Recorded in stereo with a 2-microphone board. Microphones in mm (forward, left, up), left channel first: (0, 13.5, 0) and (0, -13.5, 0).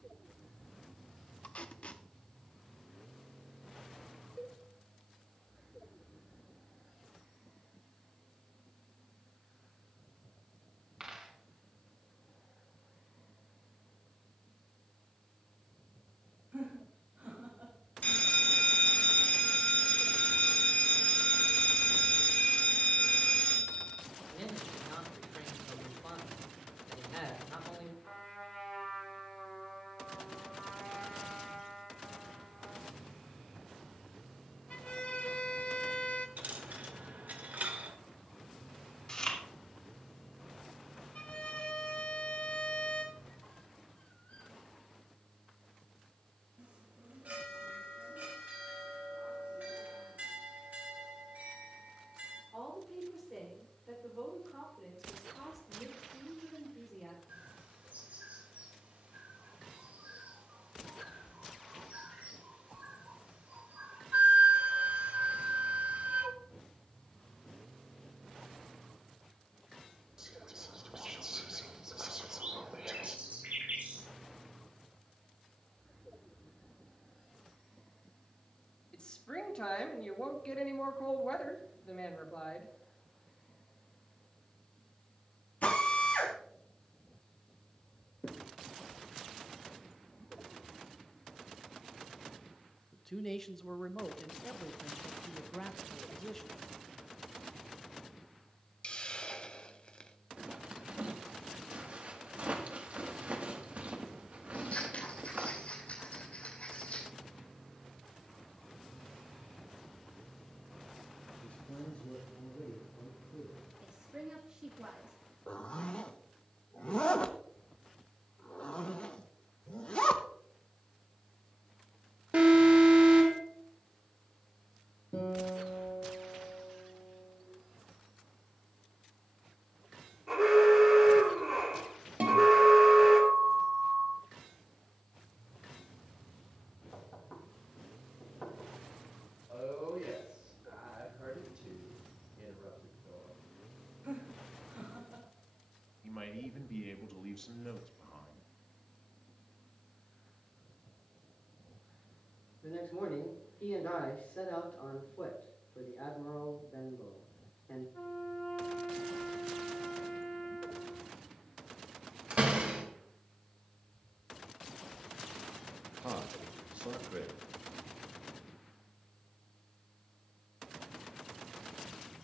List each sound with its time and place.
1.4 s tape being pulled: 50° left (ahead or behind), 0.8 m
4.4 s a cowbell: 5° right (ahead or behind), 0.9 m
11.0 s a dropped coin: 25° right (ahead or behind), 2.5 m
16.5 s laughter: 80° right, 5 m
18.0 s a bell: 60° left (ahead or behind), 2 m
24.3 s a man speaking: 10° right (ahead or behind), 2 m
28.0 s a trumpet: centre (ahead or behind), 4.5 m
34.7 s a violin: 40° left (ahead or behind), 0.9 m
36.4 s a dropped coin: 70° right (ahead or behind), 1.2 m
39.1 s chewing: 30° left (ahead or behind), 2.5 m
41.1 s a violin: 60° left (ahead or behind), 4.5 m
43.1 s a squeak: 50° left (ahead or behind), 5 m
46.6 s a chime: 75° right (ahead or behind), 4.5 m
52.5 s a woman speaking: 10° right (ahead or behind), 3 m
57.3 s a bird: 85° right, 2.5 m
64.1 s a flute: 70° right (ahead or behind), 0.8 m
70.2 s whispering: 25° right (ahead or behind), 0.7 m
72.2 s a bird: 90° right, 7.5 m
78.9 s a woman speaking: 35° left (ahead or behind), 2 m
85.6 s a drill: 70° left (ahead or behind), 4 m
88.2 s a thud: 70° left (ahead or behind), 1.2 m
92.9 s a man speaking: 10° left (ahead or behind), 0.8 m
98.8 s a hiss: 40° left (ahead or behind), 1.0 m
100.4 s a zipper: 60° right (ahead or behind), 1.5 m
104.5 s scissors: 55° left (ahead or behind), 6.5 m
111.4 s a man speaking: 70° left (ahead or behind), 5.5 m
113.8 s a woman speaking: 35° right (ahead or behind), 1.7 m
115.5 s a zipper: 35° left (ahead or behind), 0.8 m
122.3 s an alarm: 55° right (ahead or behind), 3 m
125.1 s a guitar: 65° left (ahead or behind), 4.5 m
130.3 s an alarm: 15° right (ahead or behind), 3 m
132.2 s a guitar: 70° right (ahead or behind), 3 m
136.9 s knocking: 30° left (ahead or behind), 3 m
139.5 s a woman speaking: 40° right (ahead or behind), 5 m
144.0 s laughter: 70° right (ahead or behind), 4 m
146.0 s a man speaking: 15° left (ahead or behind), 1.3 m
152.6 s a man speaking: 75° left (ahead or behind), 3 m
157.9 s a trumpet: 90° left, 5.5 m
162.3 s a door slam: 55° right (ahead or behind), 2.5 m
166.0 s a man speaking: 55° right (ahead or behind), 1.3 m